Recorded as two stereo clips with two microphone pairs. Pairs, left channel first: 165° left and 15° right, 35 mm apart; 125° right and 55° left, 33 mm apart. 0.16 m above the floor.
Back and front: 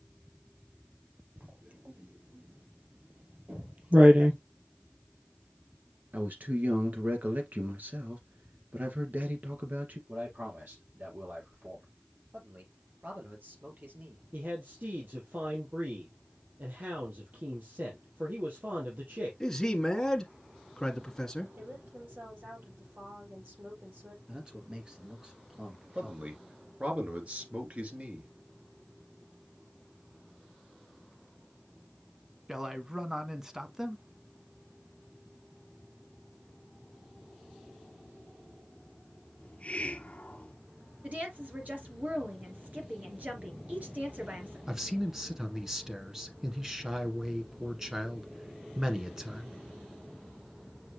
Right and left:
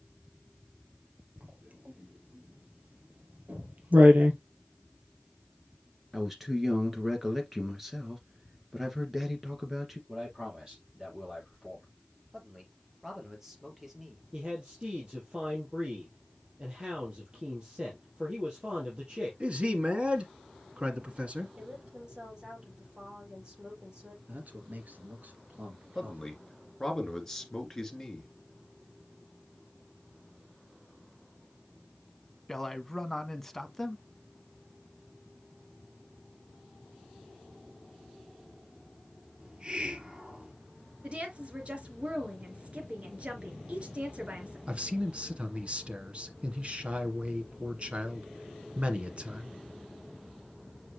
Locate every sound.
1.4 s writing: 25° left, 2.5 m
6.1 s a man speaking: 25° right, 2 m
10.1 s a man speaking: 15° right, 5 m
12.3 s a man speaking: 20° right, 3.5 m
14.3 s a man speaking: straight ahead, 3 m
19.4 s a man speaking: 95° left, 1.5 m
21.6 s a woman speaking: 5° right, 4.5 m
24.3 s a man speaking: 45° left, 2.5 m
25.9 s a man speaking: 45° right, 2 m
32.5 s a man speaking: 65° right, 1.1 m
39.4 s a hiss: 115° left, 1.3 m
41.0 s a woman speaking: 15° left, 3 m
44.7 s a man speaking: 50° left, 1.5 m